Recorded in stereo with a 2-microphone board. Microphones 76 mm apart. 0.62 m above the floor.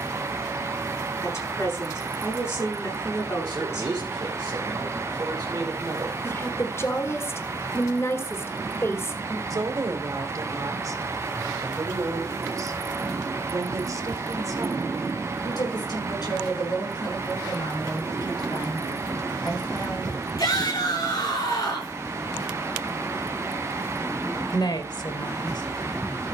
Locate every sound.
1.2 s a woman speaking: 40° left (ahead or behind), 7 m
3.5 s a man speaking: 50° right (ahead or behind), 3 m
6.2 s a woman speaking: 35° left (ahead or behind), 1.7 m
9.5 s a woman speaking: 45° right (ahead or behind), 1.5 m
15.4 s a woman speaking: 60° left (ahead or behind), 7.5 m
20.4 s a shout: 50° left (ahead or behind), 7 m
24.5 s a woman speaking: 75° left (ahead or behind), 1.9 m